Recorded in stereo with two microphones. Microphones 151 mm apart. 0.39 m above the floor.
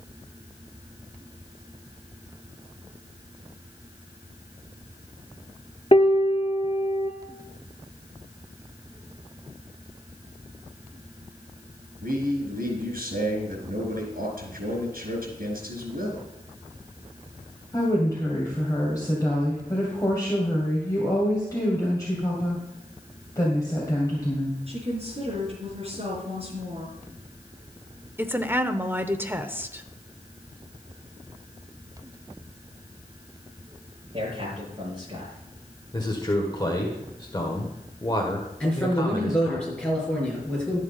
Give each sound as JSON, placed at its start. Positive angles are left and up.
{"t": 5.9, "sound": "a piano", "side_deg": 40, "distance_m": 1.2}
{"t": 12.0, "sound": "a man speaking", "side_deg": -80, "distance_m": 4.5}
{"t": 17.7, "sound": "a woman speaking", "side_deg": 25, "distance_m": 2.5}
{"t": 24.7, "sound": "a woman speaking", "side_deg": -40, "distance_m": 5.5}
{"t": 28.2, "sound": "a woman speaking", "side_deg": -15, "distance_m": 0.8}
{"t": 34.1, "sound": "a man speaking", "side_deg": -30, "distance_m": 6.0}
{"t": 35.9, "sound": "a man speaking", "side_deg": 30, "distance_m": 1.6}
{"t": 38.6, "sound": "a man speaking", "side_deg": 10, "distance_m": 5.0}